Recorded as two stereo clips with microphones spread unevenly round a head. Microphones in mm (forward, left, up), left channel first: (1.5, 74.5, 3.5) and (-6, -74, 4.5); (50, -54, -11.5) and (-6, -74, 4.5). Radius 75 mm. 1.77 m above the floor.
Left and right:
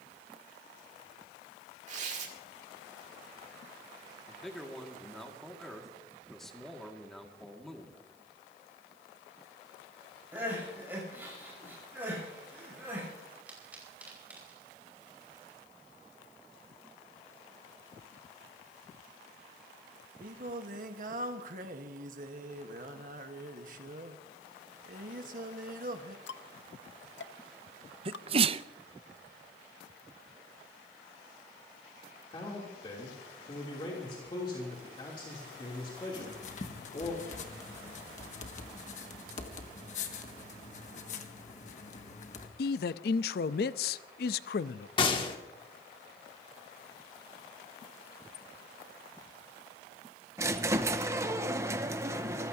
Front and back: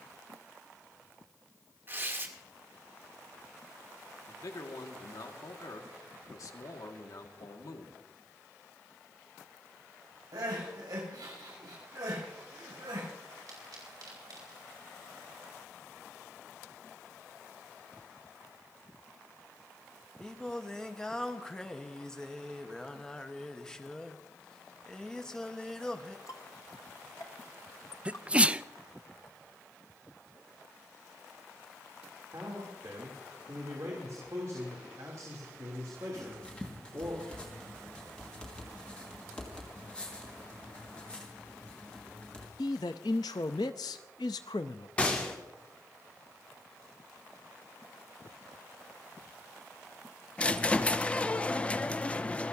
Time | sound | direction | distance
1.9 | tearing paper | 125° right | 2.5 m
4.3 | a man speaking | straight ahead | 2.0 m
10.3 | crying | 170° right | 6.5 m
13.5 | a pop | 175° right | 5 m
20.2 | singing | 65° right | 1.3 m
26.3 | ticking | 85° left | 0.7 m
28.1 | a sneeze | 120° right | 0.5 m
32.3 | a man speaking | 145° left | 3 m
36.1 | writing | 105° left | 1.5 m
42.6 | a man speaking | 60° left | 0.5 m
45.0 | a gunshot | 100° left | 1.5 m
50.4 | a squeak | 55° right | 0.8 m